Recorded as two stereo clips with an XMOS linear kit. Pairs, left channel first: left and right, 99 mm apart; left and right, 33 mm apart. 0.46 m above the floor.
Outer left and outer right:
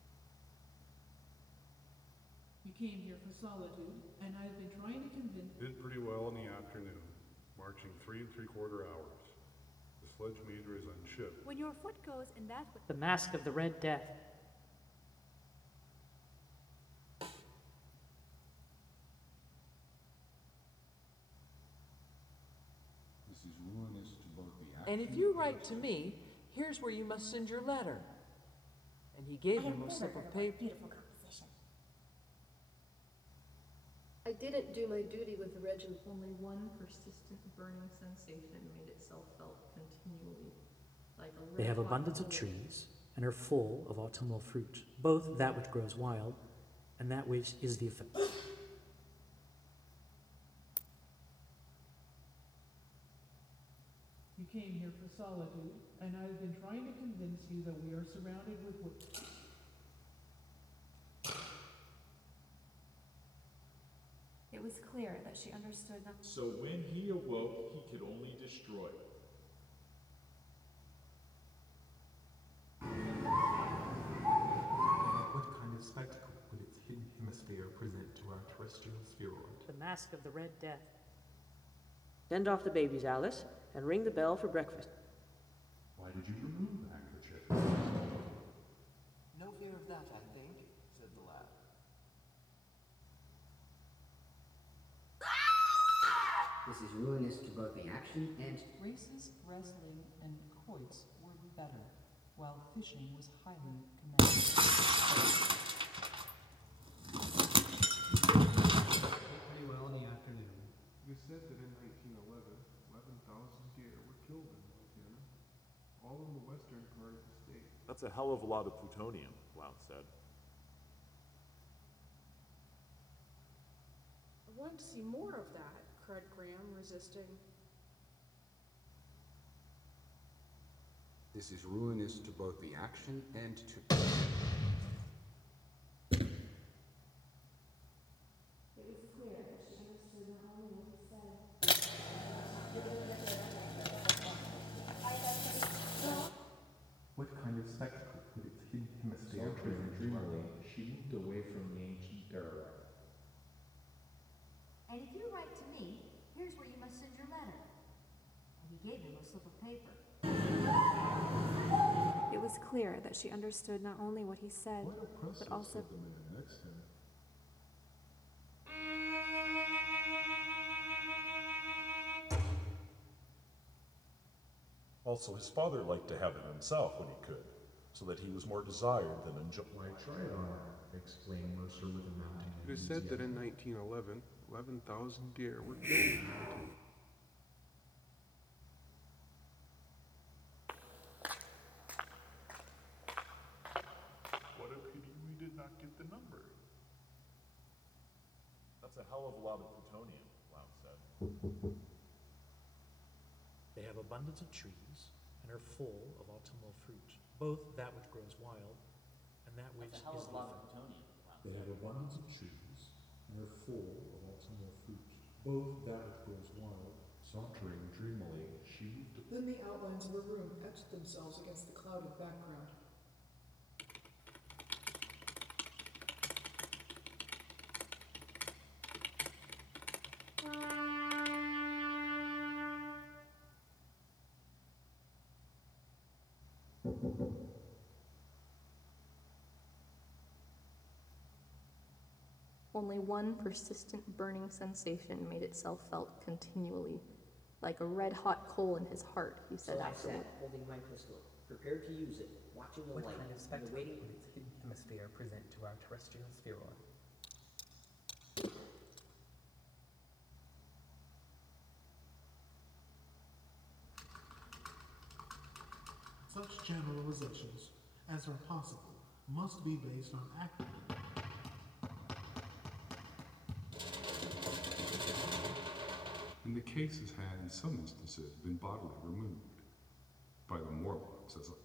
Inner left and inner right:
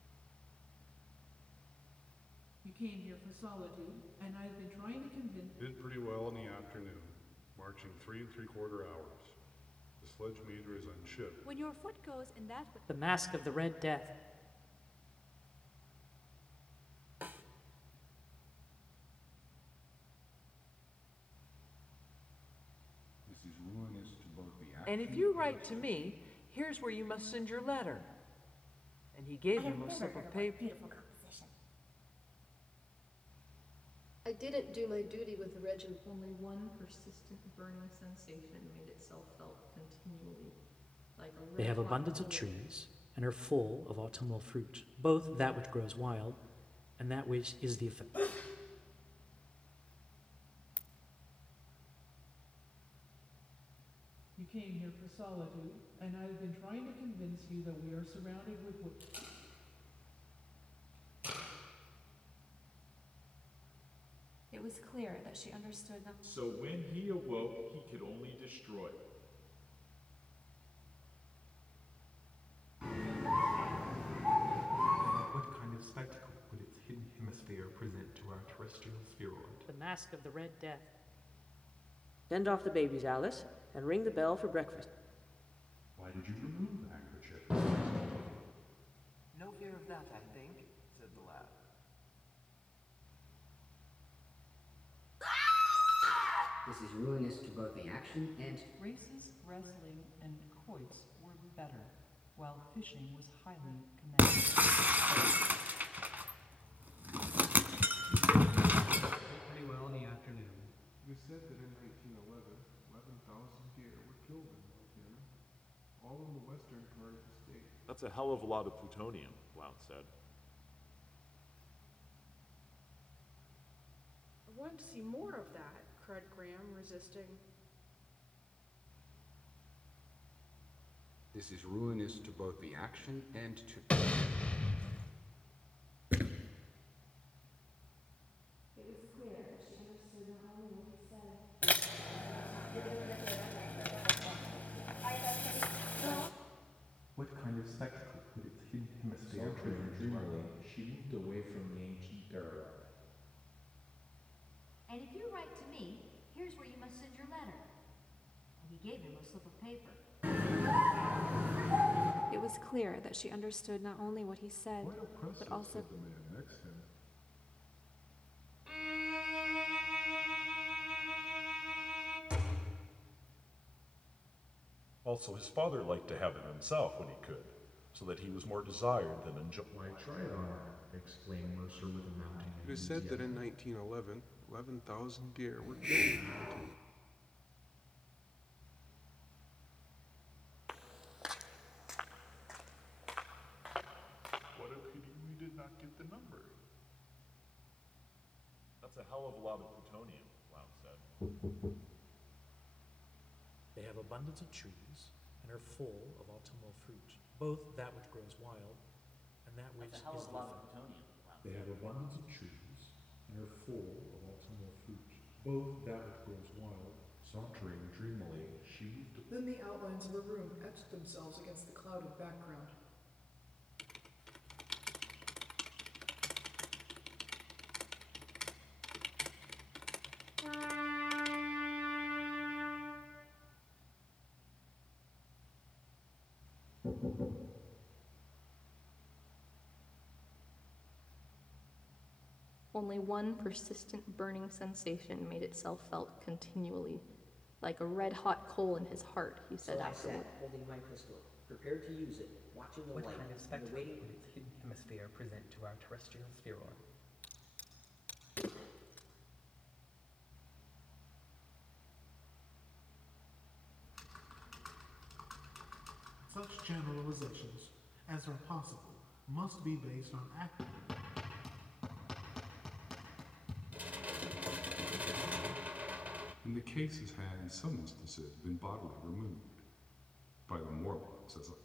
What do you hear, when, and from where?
2.6 s a woman speaking: 75° right (ahead or behind), 4 m
5.6 s a man speaking: 25° left (ahead or behind), 2 m
11.4 s a woman speaking: 20° left (ahead or behind), 0.9 m
12.9 s a man speaking: 10° left (ahead or behind), 1.0 m
17.2 s a snare drum: 80° right, 0.9 m
23.3 s a man speaking: 70° left (ahead or behind), 2.0 m
24.9 s a woman speaking: 55° left (ahead or behind), 1.1 m
29.6 s a woman speaking: 70° right (ahead or behind), 2.5 m
34.2 s a woman speaking: 20° right (ahead or behind), 1.9 m
36.0 s a woman speaking: 10° left (ahead or behind), 6.5 m
41.6 s a man speaking: 30° right (ahead or behind), 1.0 m
48.1 s a sneeze: 60° left (ahead or behind), 2.0 m
50.8 s a ringtone: 45° left (ahead or behind), 0.7 m
54.4 s a woman speaking: 20° right (ahead or behind), 2.5 m
59.0 s tape being pulled: 75° right (ahead or behind), 9.5 m
64.5 s a woman speaking: 20° right (ahead or behind), 2.5 m
66.2 s a man speaking: 70° right (ahead or behind), 4 m
72.8 s a scream: 25° right (ahead or behind), 5 m
75.3 s a man speaking: 50° right (ahead or behind), 3.5 m
79.7 s a man speaking: 30° right (ahead or behind), 1.0 m
82.3 s a woman speaking: 5° left (ahead or behind), 1.0 m
86.0 s a man speaking: 55° right (ahead or behind), 3.5 m
87.5 s an explosion: 30° right (ahead or behind), 5.5 m
89.3 s a man speaking: 70° left (ahead or behind), 3.5 m
95.2 s a scream: centre (ahead or behind), 1.1 m
96.7 s a man speaking: 20° right (ahead or behind), 6 m
98.8 s a woman speaking: 55° left (ahead or behind), 3 m
104.2 s breaking glass: 70° right (ahead or behind), 1.0 m
109.3 s a man speaking: 55° left (ahead or behind), 4 m
111.0 s a man speaking: 10° right (ahead or behind), 3 m
117.9 s a man speaking: 30° left (ahead or behind), 0.9 m
124.5 s a woman speaking: 45° right (ahead or behind), 1.7 m
131.3 s a man speaking: 40° right (ahead or behind), 1.5 m
133.9 s an explosion: 45° left (ahead or behind), 1.5 m
136.1 s a thud: 75° right (ahead or behind), 1.4 m
138.8 s a woman speaking: 55° right (ahead or behind), 10 m
141.6 s dishes clattering: 60° left (ahead or behind), 1.6 m
147.2 s a man speaking: 25° right (ahead or behind), 3.5 m
149.3 s a man speaking: 5° left (ahead or behind), 7 m
154.9 s a woman speaking: 35° left (ahead or behind), 4 m
160.2 s a scream: 80° right, 5 m
162.3 s a woman speaking: 25° left (ahead or behind), 0.8 m
164.8 s a man speaking: 65° left (ahead or behind), 3.5 m
168.7 s a violin: 25° right (ahead or behind), 2.5 m
172.3 s a thud: 35° right (ahead or behind), 7 m
175.1 s a man speaking: 45° right (ahead or behind), 1.6 m
179.7 s a man speaking: 55° right (ahead or behind), 4.5 m
182.6 s a man speaking: 15° left (ahead or behind), 0.9 m
185.6 s a hiss: 25° right (ahead or behind), 1.2 m
190.7 s footsteps: 20° right (ahead or behind), 0.7 m; by 194.4 s 15° right (ahead or behind), 3.5 m
194.6 s a man speaking: 15° right (ahead or behind), 2 m
198.8 s a man speaking: 40° right (ahead or behind), 2 m
201.2 s knocking: 30° left (ahead or behind), 0.8 m
203.8 s a man speaking: 10° right (ahead or behind), 1.5 m
209.8 s a man speaking: 65° right (ahead or behind), 3.5 m
211.4 s a man speaking: 65° right (ahead or behind), 8 m
217.2 s a man speaking: 50° right (ahead or behind), 7 m
219.3 s a woman speaking: 80° right, 5.5 m
223.8 s writing: 20° left (ahead or behind), 0.8 m
230.4 s a trumpet: 65° right (ahead or behind), 7 m
236.8 s knocking: 10° left (ahead or behind), 6 m
242.7 s a woman speaking: 30° left (ahead or behind), 1.0 m
249.6 s a man speaking: 20° right (ahead or behind), 7 m
252.9 s a man speaking: 35° left (ahead or behind), 2.5 m
257.2 s a crack: 70° left (ahead or behind), 2.5 m
263.8 s typing on a keyboard: centre (ahead or behind), 3 m
266.3 s a man speaking: 70° right (ahead or behind), 3.5 m
270.6 s hammering: 5° left (ahead or behind), 8 m
273.7 s dishes clattering: 60° right (ahead or behind), 1.0 m
276.4 s a man speaking: 5° left (ahead or behind), 3.5 m